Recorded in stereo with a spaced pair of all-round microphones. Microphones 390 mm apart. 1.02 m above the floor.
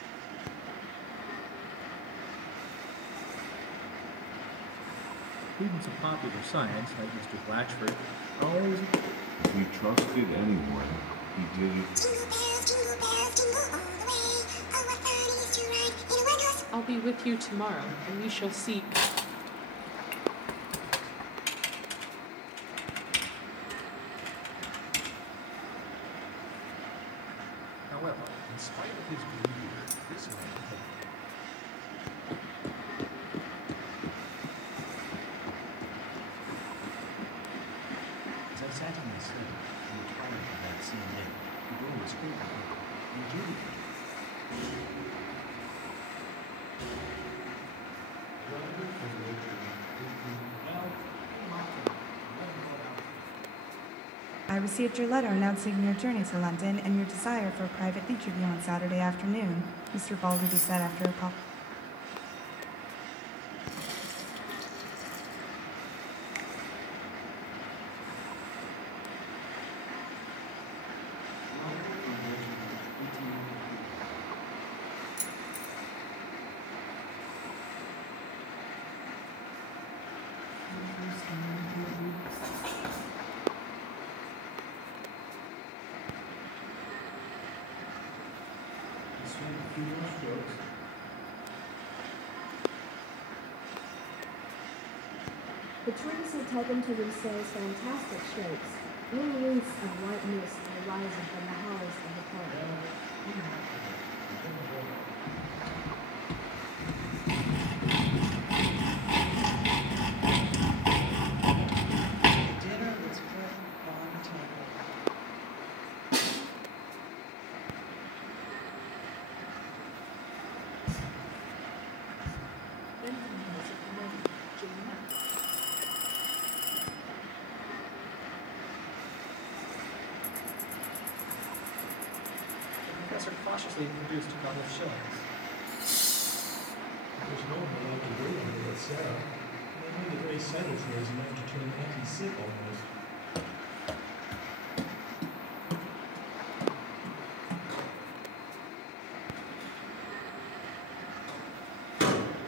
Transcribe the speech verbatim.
Students of popular science, like Mister Blatchford, always... If we trusted anyone, he did it. Jingle bells, jingle bells, jingle all the way. Oh, what fun it is to ride in a one-horse. I'll be with you tomorrow, and we shall see... However, in spite of his blue beard, this man had... As I sat in my study, in the twilight of that same day, the door was open, and Judy entered. I received your letter announcing your journey to London and your desire for a private interview on Saturday afternoon, Mister Balderby said after a call. The twins had taken to themselves fantastic shapes. Little wreaths of white mist were rising from the hollows of the corridor. Dinner was put on the table. Then was a great gymnast. The professor cautiously produced a couple of shillings. There's no one allowed to wait on it at Sarah. And I know the very sight of her is enough to turn Auntie sick almost.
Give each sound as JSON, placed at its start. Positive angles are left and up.
{"t": 5.6, "sound": "a man speaking", "side_deg": -30, "distance_m": 0.9}
{"t": 7.9, "sound": "a clap", "side_deg": 55, "distance_m": 1.1}
{"t": 9.4, "sound": "a man speaking", "side_deg": -55, "distance_m": 0.9}
{"t": 11.9, "sound": "singing", "side_deg": 45, "distance_m": 0.7}
{"t": 16.7, "sound": "a woman speaking", "side_deg": 0, "distance_m": 1.3}
{"t": 18.9, "sound": "crushing", "side_deg": 75, "distance_m": 0.8}
{"t": 21.5, "sound": "typing on a keyboard", "side_deg": 30, "distance_m": 1.5}
{"t": 27.9, "sound": "a man speaking", "side_deg": -35, "distance_m": 2.5}
{"t": 29.9, "sound": "keys jangling", "side_deg": -25, "distance_m": 0.9}
{"t": 32.3, "sound": "footsteps", "side_deg": -15, "distance_m": 1.3}
{"t": 38.5, "sound": "a man speaking", "side_deg": -60, "distance_m": 1.6}
{"t": 44.5, "sound": "a rattle", "side_deg": -70, "distance_m": 4.0}
{"t": 48.4, "sound": "a man speaking", "side_deg": 0, "distance_m": 5.5}
{"t": 50.6, "sound": "a man speaking", "side_deg": -75, "distance_m": 3.5}
{"t": 54.5, "sound": "a woman speaking", "side_deg": 0, "distance_m": 1.2}
{"t": 60.3, "sound": "keys jangling", "side_deg": -75, "distance_m": 2.5}
{"t": 63.7, "sound": "a crack", "side_deg": -50, "distance_m": 1.6}
{"t": 66.3, "sound": "a finger snap", "side_deg": -65, "distance_m": 0.6}
{"t": 71.5, "sound": "a man speaking", "side_deg": 75, "distance_m": 7.0}
{"t": 75.2, "sound": "keys jangling", "side_deg": -10, "distance_m": 1.0}
{"t": 80.7, "sound": "a woman speaking", "side_deg": 55, "distance_m": 3.5}
{"t": 82.2, "sound": "writing", "side_deg": 5, "distance_m": 8.0}
{"t": 89.2, "sound": "a man speaking", "side_deg": 25, "distance_m": 8.0}
{"t": 95.9, "sound": "a woman speaking", "side_deg": -10, "distance_m": 1.0}
{"t": 102.5, "sound": "a man speaking", "side_deg": -25, "distance_m": 4.0}
{"t": 105.3, "sound": "cutlery clinking", "side_deg": 60, "distance_m": 0.8}
{"t": 107.3, "sound": "sawing", "side_deg": 70, "distance_m": 3.0}
{"t": 112.5, "sound": "a woman speaking", "side_deg": -30, "distance_m": 3.0}
{"t": 116.1, "sound": "a snare drum", "side_deg": -75, "distance_m": 5.5}
{"t": 120.9, "sound": "a pop", "side_deg": -45, "distance_m": 5.0}
{"t": 123.0, "sound": "a woman speaking", "side_deg": -30, "distance_m": 2.5}
{"t": 125.1, "sound": "a phone ringing", "side_deg": 85, "distance_m": 0.8}
{"t": 130.2, "sound": "ticking", "side_deg": -75, "distance_m": 4.5}
{"t": 132.9, "sound": "a man speaking", "side_deg": -30, "distance_m": 2.0}
{"t": 135.7, "sound": "laughter", "side_deg": 60, "distance_m": 2.0}
{"t": 137.2, "sound": "a man speaking", "side_deg": -20, "distance_m": 6.5}
{"t": 143.3, "sound": "running footsteps", "side_deg": 10, "distance_m": 1.5}
{"t": 147.7, "sound": "a microwave", "side_deg": 30, "distance_m": 9.0}